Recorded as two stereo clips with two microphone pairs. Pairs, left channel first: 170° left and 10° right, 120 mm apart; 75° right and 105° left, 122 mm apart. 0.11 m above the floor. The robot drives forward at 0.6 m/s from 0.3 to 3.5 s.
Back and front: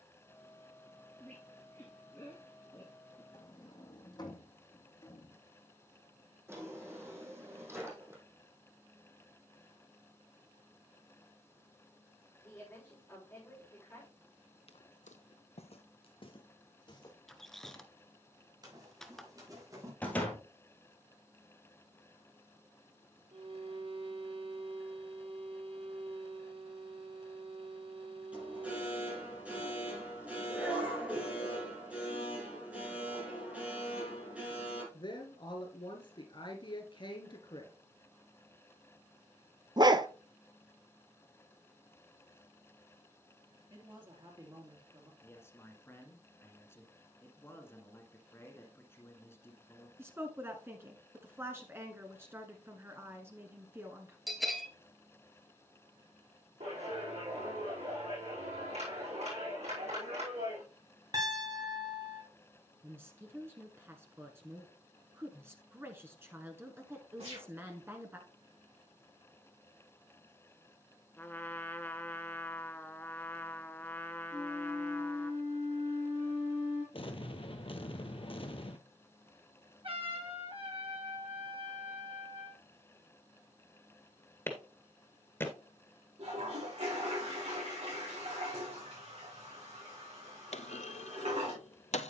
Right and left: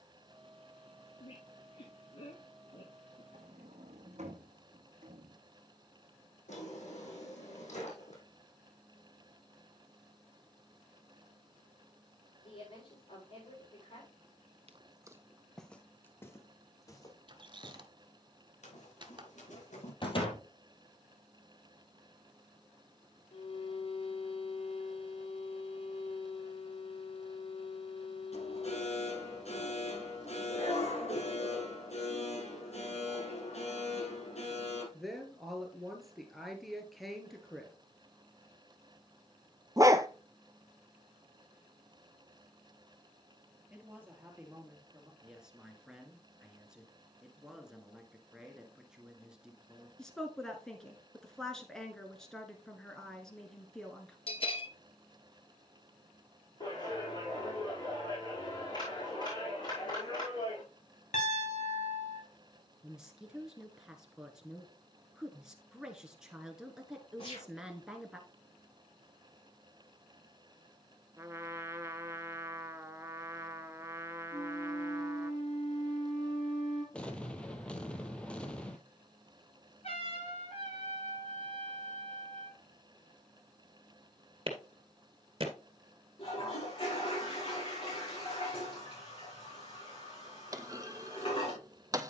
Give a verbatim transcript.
The Adventures of Edward the Cut. Then, all at once, the idea came to Chris. It was a happy moment, Philip. Yes, my friend, I answered. It was an electric ray that put you in this deep flow. He spoke without thinking, but the flash of anger which started from her eyes made him feel uncomfortable. No mosquitoes, no passports, no... Goodness gracious, child, don't let that odious man bang about...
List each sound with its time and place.
1.2 s a squeak: 110° right, 4.5 m; by 3.2 s 120° right, 5 m
3.3 s a sliding door: 120° left, 1.1 m
6.5 s a drawer: 75° right, 2.5 m
12.4 s a woman speaking: 115° right, 7 m
14.7 s footsteps: 140° left, 0.6 m; by 17.9 s 130° right, 3 m
17.3 s a squeak: 90° left, 0.7 m
18.6 s running footsteps: 65° right, 4.5 m; by 19.9 s 70° right, 5.5 m
20.0 s a door slam: 110° right, 2.5 m
23.3 s a violin: 40° right, 0.7 m
28.3 s an alarm: 85° right, 5 m
34.9 s a woman speaking: 165° right, 1.5 m
39.8 s a dog barking: 45° left, 0.6 m
43.7 s a man speaking: 30° left, 2.5 m
45.2 s a man speaking: 175° right, 1.7 m
50.0 s a woman speaking: 5° right, 1.1 m
54.3 s a bell: 100° right, 1.0 m
56.6 s a clap: 25° right, 5 m
61.1 s a piano: 65° right, 3 m
62.8 s a woman speaking: 25° left, 1.2 m
67.2 s a gunshot: 40° right, 5.5 m
71.2 s a trumpet: 135° left, 0.6 m
74.3 s a flute: 75° right, 6.5 m
76.9 s an explosion: 155° right, 1.0 m
79.8 s a trumpet: 45° right, 7 m
84.5 s a clap: 110° left, 1.8 m
86.2 s a toilet flushing: 35° right, 4 m
90.5 s a clunk: 170° left, 0.6 m